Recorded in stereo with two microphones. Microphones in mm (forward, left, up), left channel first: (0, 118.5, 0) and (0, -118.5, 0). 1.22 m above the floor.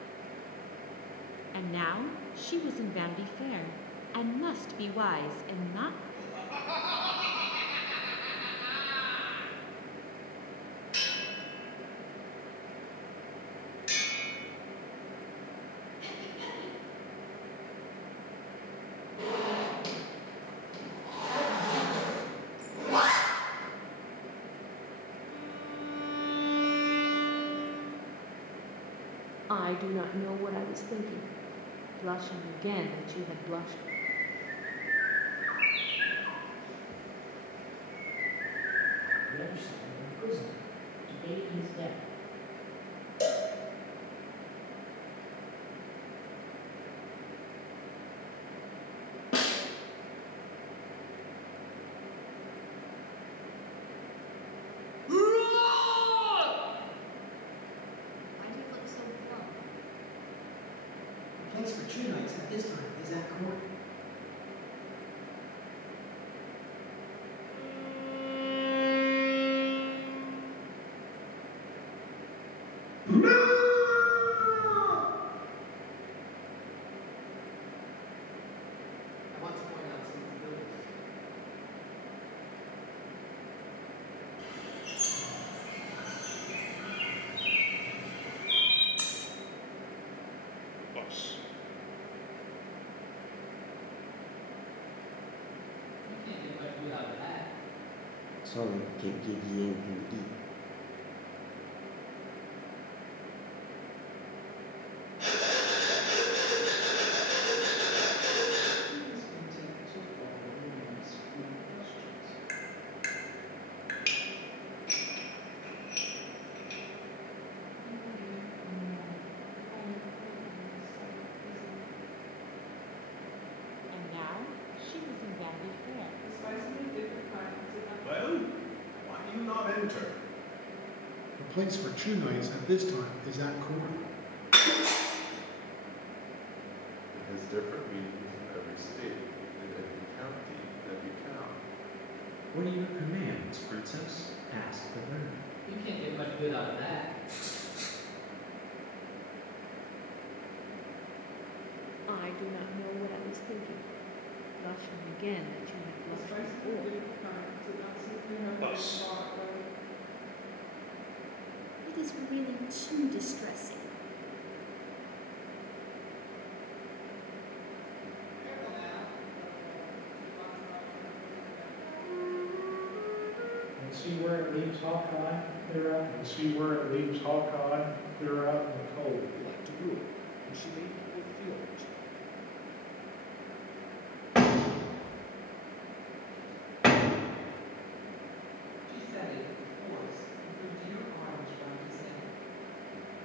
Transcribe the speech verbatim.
And now she was in Vanity Fair, and must be wise and not... I do not know what I was thinking, blushing again that you had blushed. The other side of imprisonment to aid his death. Place for tree lights at this time is that corner. I want to point out some of the buildings. Bus. You can't get much wood out of that. Sorry, can't give you anything to eat. He was content to follow the wind's free questions. You won't even know if I am frightened inside the prison. And now she was in Vanity Fair. The spices of different kinds. Well, why do you not enter? The place for true knights at this time is that corner. It has different meanings in every state and every county and every town. What are your commands, princess? Asked the bird. You can't get much good out of that. I do not know what I was thinking. Blushing again that you had blushed before. Thus. It is really too distressing. We'll see where it leaves Hawkeye. Clear out. We'll see where it leaves Hawkeye. Clear out in the cold. Like to do it. And she made people feel it. She said it with force, with her dear arms round his neck.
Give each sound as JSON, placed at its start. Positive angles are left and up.
{"t": 1.5, "sound": "a woman speaking", "side_deg": 65, "distance_m": 0.5}
{"t": 6.1, "sound": "laughter", "side_deg": -10, "distance_m": 2.5}
{"t": 10.9, "sound": "a bell", "side_deg": 55, "distance_m": 3.5}
{"t": 16.0, "sound": "breathing", "side_deg": -65, "distance_m": 2.5}
{"t": 19.2, "sound": "a zipper", "side_deg": -20, "distance_m": 3.5}
{"t": 25.3, "sound": "a violin", "side_deg": 55, "distance_m": 1.8}
{"t": 29.5, "sound": "a woman speaking", "side_deg": -15, "distance_m": 0.9}
{"t": 33.9, "sound": "a bird", "side_deg": -50, "distance_m": 1.3}
{"t": 39.3, "sound": "a man speaking", "side_deg": 0, "distance_m": 3.0}
{"t": 43.2, "sound": "a cowbell", "side_deg": 35, "distance_m": 2.5}
{"t": 49.3, "sound": "a snare drum", "side_deg": 70, "distance_m": 0.8}
{"t": 55.1, "sound": "a shout", "side_deg": -80, "distance_m": 1.1}
{"t": 58.4, "sound": "a woman speaking", "side_deg": -85, "distance_m": 1.0}
{"t": 61.4, "sound": "a man speaking", "side_deg": 75, "distance_m": 3.0}
{"t": 67.5, "sound": "a violin", "side_deg": 75, "distance_m": 2.5}
{"t": 73.1, "sound": "a scream", "side_deg": 60, "distance_m": 3.0}
{"t": 79.3, "sound": "a man speaking", "side_deg": -5, "distance_m": 4.0}
{"t": 84.4, "sound": "a bird", "side_deg": 70, "distance_m": 1.4}
{"t": 89.0, "sound": "a dropped coin", "side_deg": -5, "distance_m": 1.3}
{"t": 91.0, "sound": "a man speaking", "side_deg": 30, "distance_m": 0.7}
{"t": 96.1, "sound": "a man speaking", "side_deg": -15, "distance_m": 3.5}
{"t": 98.5, "sound": "a man speaking", "side_deg": 20, "distance_m": 0.7}
{"t": 105.2, "sound": "breathing", "side_deg": -30, "distance_m": 2.5}
{"t": 108.9, "sound": "a woman speaking", "side_deg": 45, "distance_m": 3.0}
{"t": 112.5, "sound": "tapping", "side_deg": 40, "distance_m": 1.3}
{"t": 114.1, "sound": "dishes clattering", "side_deg": 45, "distance_m": 1.3}
{"t": 117.8, "sound": "a woman speaking", "side_deg": 5, "distance_m": 4.0}
{"t": 123.9, "sound": "a woman speaking", "side_deg": -20, "distance_m": 0.8}
{"t": 126.2, "sound": "a woman speaking", "side_deg": 5, "distance_m": 3.5}
{"t": 128.0, "sound": "a man speaking", "side_deg": 5, "distance_m": 2.5}
{"t": 131.4, "sound": "a man speaking", "side_deg": -60, "distance_m": 1.1}
{"t": 134.5, "sound": "breaking glass", "side_deg": 10, "distance_m": 4.0}
{"t": 137.1, "sound": "a man speaking", "side_deg": -10, "distance_m": 1.4}
{"t": 142.5, "sound": "a woman speaking", "side_deg": -55, "distance_m": 0.9}
{"t": 145.7, "sound": "a man speaking", "side_deg": 60, "distance_m": 4.5}
{"t": 147.3, "sound": "writing", "side_deg": -35, "distance_m": 2.5}
{"t": 152.1, "sound": "a woman speaking", "side_deg": 35, "distance_m": 0.5}
{"t": 156.1, "sound": "a woman speaking", "side_deg": 60, "distance_m": 1.2}
{"t": 158.6, "sound": "a man speaking", "side_deg": -45, "distance_m": 0.8}
{"t": 161.9, "sound": "a woman speaking", "side_deg": -60, "distance_m": 0.8}
{"t": 168.4, "sound": "a man speaking", "side_deg": -50, "distance_m": 4.5}
{"t": 171.8, "sound": "a flute", "side_deg": -60, "distance_m": 0.6}
{"t": 173.8, "sound": "a man speaking", "side_deg": -40, "distance_m": 1.7}
{"t": 176.1, "sound": "a man speaking", "side_deg": -5, "distance_m": 1.7}
{"t": 179.4, "sound": "a man speaking", "side_deg": 35, "distance_m": 0.9}
{"t": 184.3, "sound": "a door slam", "side_deg": 0, "distance_m": 4.0}
{"t": 188.9, "sound": "a woman speaking", "side_deg": -65, "distance_m": 3.0}